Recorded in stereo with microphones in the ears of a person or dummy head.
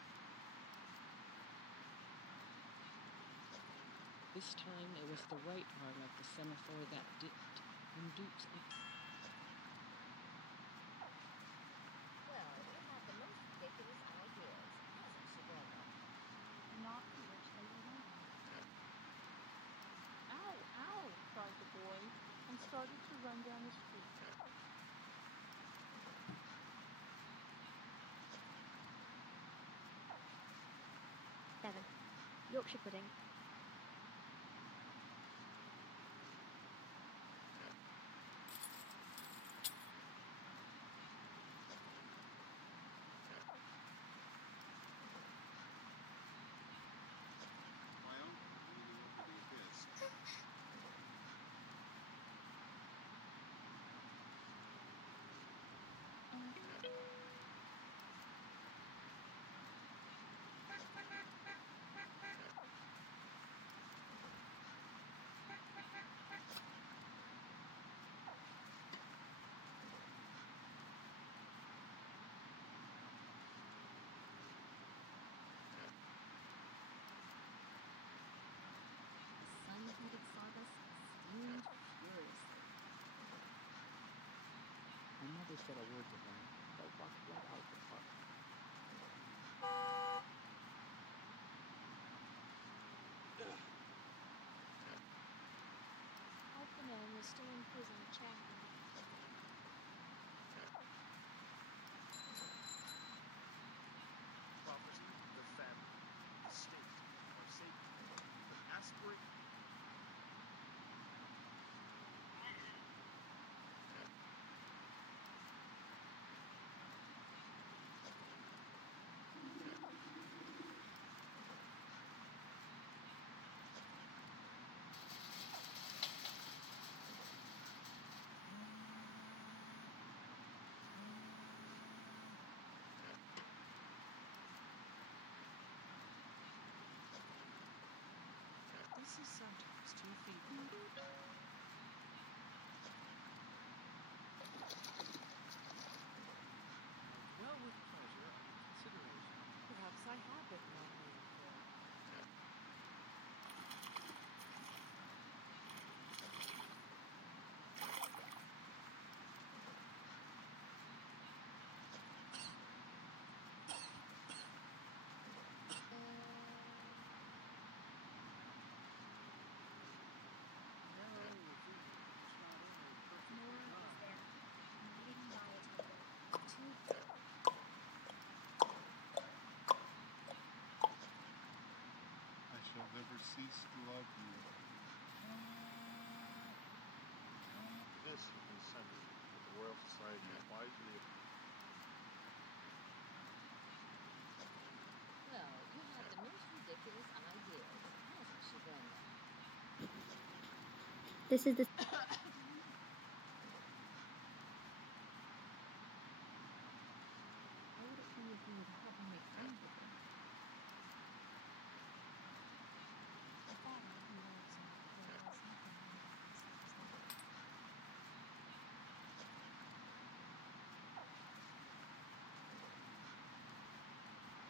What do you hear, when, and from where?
4.3 s a woman speaking: 35° left (ahead or behind)
8.7 s a chime: 75° left (ahead or behind)
12.3 s a woman speaking: 35° left (ahead or behind)
16.7 s a woman speaking: 15° right (ahead or behind)
20.3 s a woman speaking: 30° right (ahead or behind)
26.3 s a cupboard door: 90° left
31.6 s a woman speaking: 10° right (ahead or behind)
38.5 s keys jangling: 40° left (ahead or behind)
48.0 s a man speaking: 80° left
50.0 s a gasp: 75° left (ahead or behind)
56.3 s a ringtone: 45° left (ahead or behind)
60.6 s a car horn: 15° right (ahead or behind)
66.5 s a thud: 25° right (ahead or behind)
68.9 s a snare drum: 25° left (ahead or behind)
79.4 s a woman speaking: 80° right
85.2 s a man speaking: 20° left (ahead or behind)
89.6 s a car horn: 25° left (ahead or behind)
93.4 s a gasp: 5° right (ahead or behind)
96.5 s a woman speaking: 30° left (ahead or behind)
102.1 s a bicycle bell: 85° left
104.7 s a man speaking: 80° left
108.2 s chopping: 80° left
112.3 s a cat meowing: 30° left (ahead or behind)
119.3 s a splash: 40° left (ahead or behind)
124.9 s a rattle: 35° left (ahead or behind)
128.4 s a phone buzzing: 85° left
133.4 s a snare drum: 85° left
138.9 s a woman speaking: 90° right
140.5 s a ringtone: 30° right (ahead or behind)
144.4 s a splash: 40° left (ahead or behind)
147.0 s a man speaking: 60° right (ahead or behind)
149.7 s a woman speaking: 45° right (ahead or behind)
153.4 s a splash: 40° right (ahead or behind)
162.3 s a cough: 60° right (ahead or behind)
165.9 s a guitar: 55° left (ahead or behind)
170.8 s a man speaking: 75° right (ahead or behind)
173.3 s a woman speaking: 50° left (ahead or behind)
175.8 s ticking: 30° left (ahead or behind)
182.5 s a man speaking: 20° left (ahead or behind)
185.1 s a phone buzzing: 45° left (ahead or behind)
187.9 s a man speaking: 10° left (ahead or behind)
195.3 s a woman speaking: 20° right (ahead or behind)
199.8 s typing on a keyboard: 5° left (ahead or behind)
201.8 s a cough: 80° left
207.7 s a woman speaking: 70° right (ahead or behind)
213.5 s a woman speaking: 50° left (ahead or behind)
217.1 s breaking glass: 50° left (ahead or behind)